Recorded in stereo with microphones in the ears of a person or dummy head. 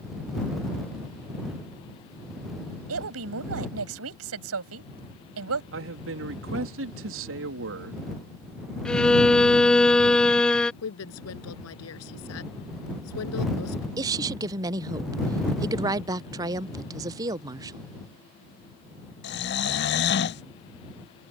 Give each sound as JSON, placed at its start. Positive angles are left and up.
{"t": 2.9, "sound": "a woman speaking", "side_deg": -75}
{"t": 5.7, "sound": "a man speaking", "side_deg": -65}
{"t": 8.8, "sound": "a violin", "side_deg": 0}
{"t": 10.8, "sound": "a woman speaking", "side_deg": 80}
{"t": 14.0, "sound": "a woman speaking", "side_deg": -20}
{"t": 19.2, "sound": "snoring", "side_deg": 40}